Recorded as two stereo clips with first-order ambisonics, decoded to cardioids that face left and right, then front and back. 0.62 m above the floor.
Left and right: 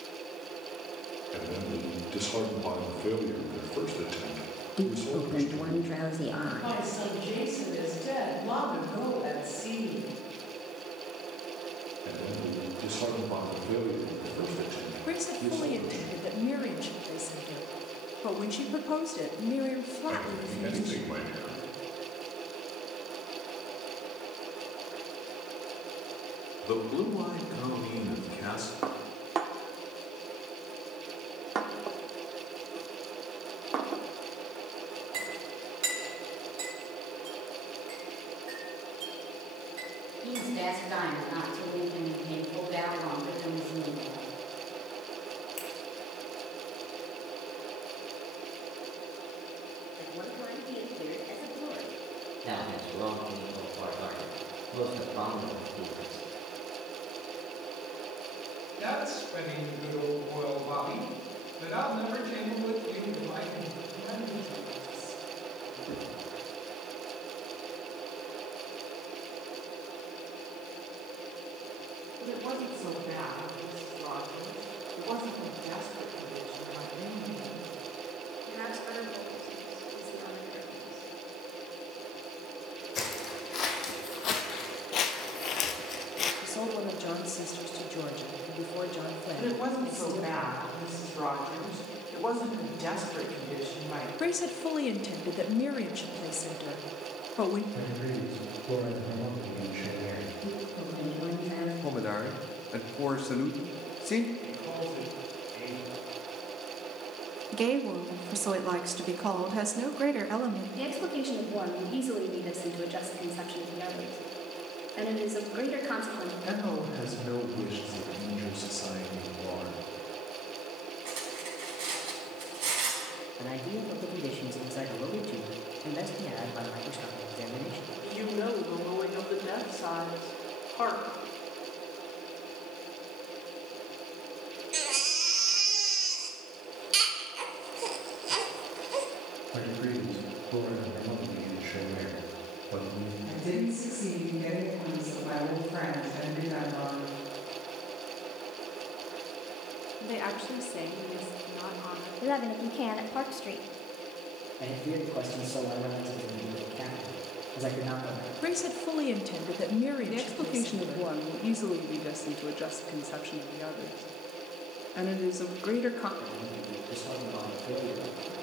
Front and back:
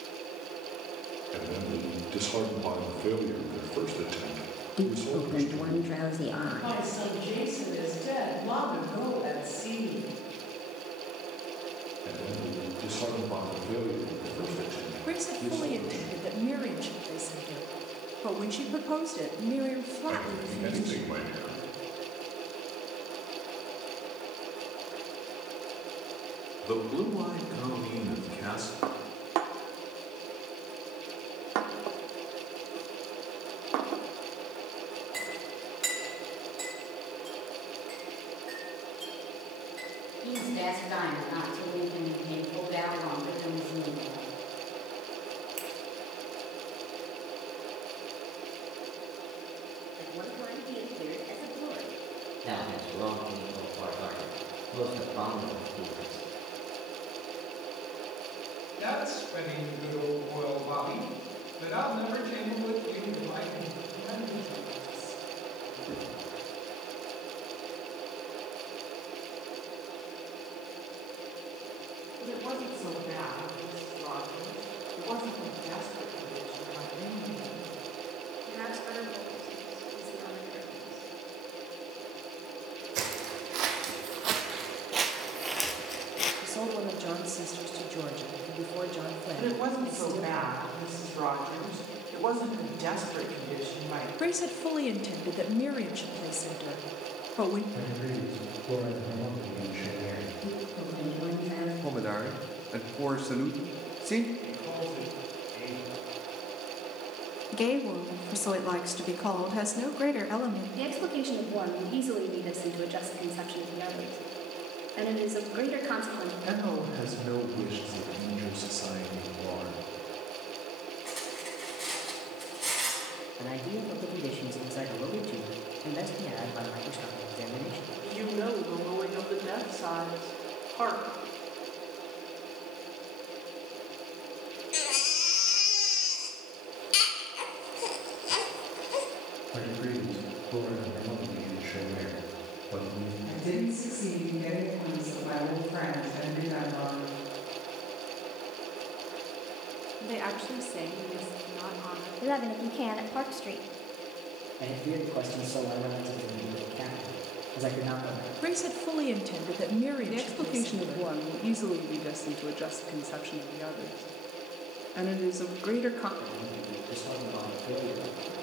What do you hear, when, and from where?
1.3 s a man speaking: 175° left, 1.6 m
4.8 s a woman speaking: 25° left, 0.5 m
6.6 s a woman speaking: 30° left, 4 m
12.1 s a man speaking: 90° right, 3.5 m
15.1 s a woman speaking: 105° left, 0.8 m
20.1 s a man speaking: 160° right, 2 m
26.6 s a man speaking: 70° left, 1.7 m
28.8 s dishes clattering: 150° right, 0.6 m
35.1 s a clink: 95° right, 3.5 m
40.2 s a woman speaking: 15° right, 4.5 m
45.6 s a finger snap: 160° left, 1.3 m
50.0 s a woman speaking: 145° left, 1.2 m
52.4 s a man speaking: 120° right, 1.5 m
58.8 s a woman speaking: 10° right, 5 m
63.8 s a woman speaking: 85° right, 4.5 m
65.9 s knocking: 95° right, 2.5 m
72.2 s a woman speaking: 75° right, 1.3 m
78.5 s a woman speaking: 125° right, 1.8 m
83.0 s footsteps: 145° left, 1.7 m; by 86.3 s 40° left, 0.8 m
86.4 s a woman speaking: 115° left, 0.9 m
89.4 s a woman speaking: 170° left, 2.5 m
94.2 s a woman speaking: 45° left, 0.7 m
97.7 s a man speaking: 60° right, 4.5 m
100.4 s a woman speaking: 20° left, 3 m
101.8 s a man speaking: 90° left, 0.8 m
104.4 s a man speaking: 15° right, 4.5 m
107.5 s a woman speaking: 45° right, 0.6 m
110.8 s a woman speaking: 170° right, 1.3 m
116.4 s a man speaking: 160° left, 1.5 m
121.0 s cutlery clinking: 80° right, 3.5 m
123.4 s a man speaking: 25° left, 1.0 m
128.0 s a woman speaking: 115° left, 1.4 m
134.7 s a baby crying: 30° right, 0.8 m
139.5 s a man speaking: 85° right, 2.5 m
143.2 s a woman speaking: 10° left, 4 m
150.0 s a woman speaking: 95° left, 0.8 m
152.2 s a woman speaking: 65° left, 0.6 m
154.6 s a man speaking: 175° right, 1.5 m
158.4 s a woman speaking: 95° left, 0.6 m
160.1 s a woman speaking: 65° left, 0.6 m
166.2 s a man speaking: straight ahead, 3.5 m